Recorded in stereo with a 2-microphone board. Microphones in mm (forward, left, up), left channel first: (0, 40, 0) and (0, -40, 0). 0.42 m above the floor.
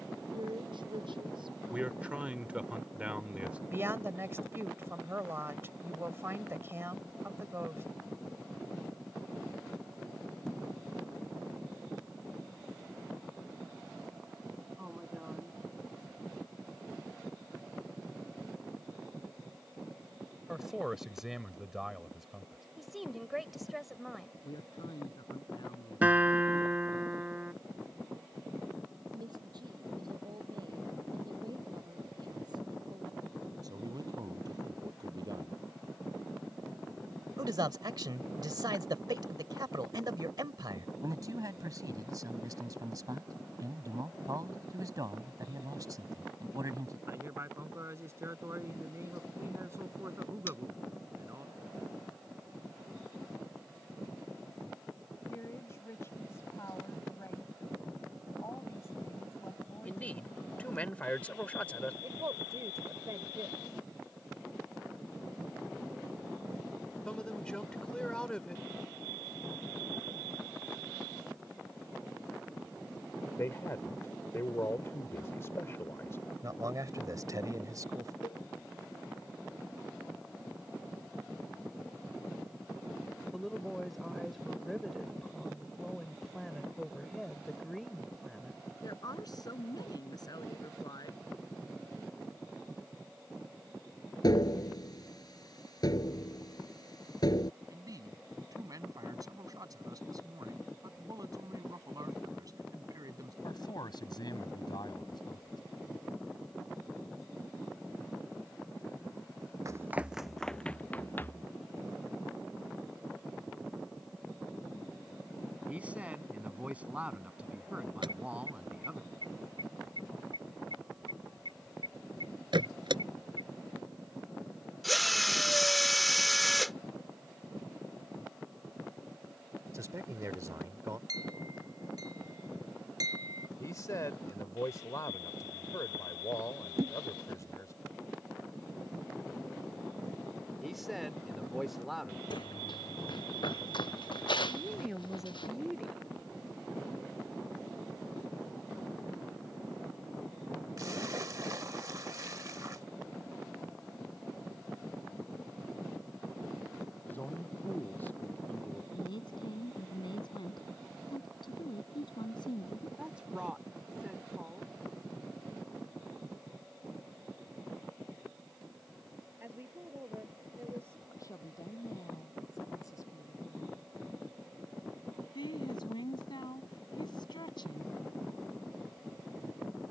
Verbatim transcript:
We are trying to hunt down the... Beyond the next butte from her lodge, you will find the camp of the ghost. Oh my god. Arthoris examined the dial of his compass. He seemed in great distress of mind. We are trying to hunt down the... Mister G was an old maid, and the great mother of peace and So we went home to think what could be done. Kutuzov's action decides the fate of the capital and of your empire. When the two had proceeded some distance from the spot, then Dumont called to his dog that he had lost something and ordered him to... I hereby conquer this territory in the name of Queen and so forth of Ugabu. And all... Marriage, riches, power, rank, all these things left void. Indeed, two men fired several shots at us. It won't do to offend him. Some of them jumped clear out of it. They hadn't. They were all too busy specializing. Not long after this, Teddy and his school... The little boy's eyes were riveted upon the glowing planet overhead, the green planet. There are so many, Miss Elliot replied. Indeed, two men fired several shots at us this morning, but the bullets only ruffled our feathers and buried them. Arthoris examined the dial of his compass. He said, in a voice loud enough to be heard by Wall and the others. Suspecting their design, gone. He said, in a voice loud enough to be heard by Wall and the other prisoners. He said, in a voice loud enough. Miriam was a beauty. There's only fools who evil. The maids came and the maids went, and to Billy each one seemed a little... That's rot, said Paul. As we pulled over, there was... What shall be done now? said Missus Peter. See his wings now? He's stretching.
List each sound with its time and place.
0.3 s a woman speaking: 85° right
1.7 s a man speaking: 15° right (ahead or behind)
3.7 s a woman speaking: 30° right (ahead or behind)
10.5 s a thud: 10° left (ahead or behind)
14.8 s a woman speaking: 15° right (ahead or behind)
20.5 s a man speaking: 5° right (ahead or behind)
22.8 s a woman speaking: centre (ahead or behind)
24.4 s a man speaking: 70° left (ahead or behind)
26.0 s a guitar: 20° right (ahead or behind)
29.1 s a woman speaking: 60° right (ahead or behind)
33.6 s a man speaking: 55° right (ahead or behind)
37.4 s a man speaking: 60° right (ahead or behind)
41.0 s a man speaking: 50° right (ahead or behind)
47.1 s a man speaking: 35° right (ahead or behind)
50.5 s cutlery clinking: 30° left (ahead or behind)
55.3 s a woman speaking: 35° left (ahead or behind)
59.9 s a man speaking: 20° left (ahead or behind)
62.0 s a woman speaking: 50° right (ahead or behind)
67.0 s a man speaking: 10° left (ahead or behind)
73.4 s a man speaking: 35° left (ahead or behind)
76.4 s a man speaking: 50° right (ahead or behind)
78.2 s a cowbell: 90° left
83.3 s a woman speaking: centre (ahead or behind)
88.8 s a woman speaking: 55° left (ahead or behind)
94.2 s tapping: 60° left (ahead or behind)
97.7 s a man speaking: 50° right (ahead or behind)
103.4 s a man speaking: 65° left (ahead or behind)
109.7 s running footsteps: 40° right (ahead or behind); by 111.5 s 30° left (ahead or behind)
115.7 s a man speaking: 20° right (ahead or behind)
118.0 s an alarm: 75° right (ahead or behind)
124.8 s a drill: centre (ahead or behind)
129.7 s a man speaking: 40° right (ahead or behind)
131.1 s a clink: 55° right (ahead or behind)
133.6 s a man speaking: 45° left (ahead or behind)
136.8 s a thud: 50° right (ahead or behind)
140.6 s a man speaking: 5° right (ahead or behind)
142.3 s running footsteps: 75° left (ahead or behind); by 145.5 s 80° left
144.5 s a woman speaking: 5° right (ahead or behind)
150.8 s a splash: 45° right (ahead or behind)
157.1 s a man speaking: 25° left (ahead or behind)
158.9 s a woman speaking: 75° left (ahead or behind)
163.0 s a woman speaking: 15° right (ahead or behind)
169.4 s a woman speaking: 30° right (ahead or behind)
171.1 s a woman speaking: 45° left (ahead or behind)
175.3 s a woman speaking: 70° left (ahead or behind)